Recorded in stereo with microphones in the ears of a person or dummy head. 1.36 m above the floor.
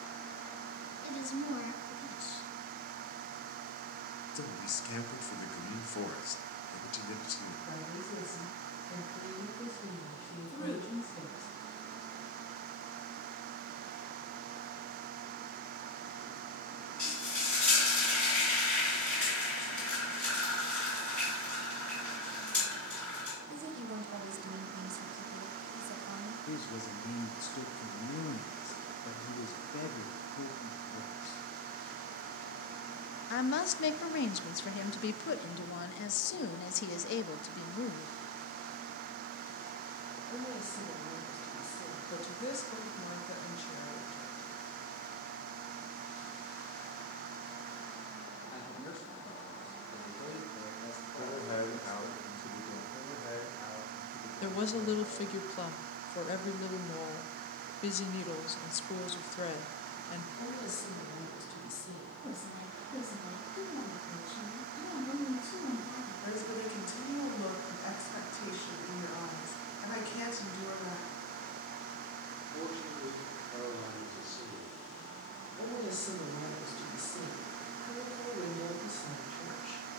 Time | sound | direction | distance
1.0 | a woman speaking | 75° left (ahead or behind) | 1.5 m
4.3 | a man speaking | 75° left (ahead or behind) | 1.0 m
7.7 | a woman speaking | 20° left (ahead or behind) | 1.9 m
10.5 | a woman speaking | 25° left (ahead or behind) | 2.5 m
17.0 | frying | 5° left (ahead or behind) | 4 m
23.5 | a woman speaking | 70° right (ahead or behind) | 0.8 m
26.5 | a man speaking | 65° left (ahead or behind) | 0.8 m
33.3 | a woman speaking | 65° left (ahead or behind) | 0.5 m
40.3 | a woman speaking | 5° left (ahead or behind) | 1.8 m
42.1 | a woman speaking | 30° left (ahead or behind) | 0.8 m
48.5 | a man speaking | 30° left (ahead or behind) | 1.2 m
51.2 | a man speaking | 25° left (ahead or behind) | 1.0 m
52.9 | a man speaking | 10° left (ahead or behind) | 1.0 m
54.4 | a woman speaking | 35° left (ahead or behind) | 0.5 m
60.4 | a woman speaking | 65° left (ahead or behind) | 3 m
62.2 | a woman speaking | 25° left (ahead or behind) | 1.8 m
66.2 | a woman speaking | 65° left (ahead or behind) | 2.5 m
72.5 | a man speaking | 35° right (ahead or behind) | 3.5 m
75.6 | a woman speaking | 15° left (ahead or behind) | 4 m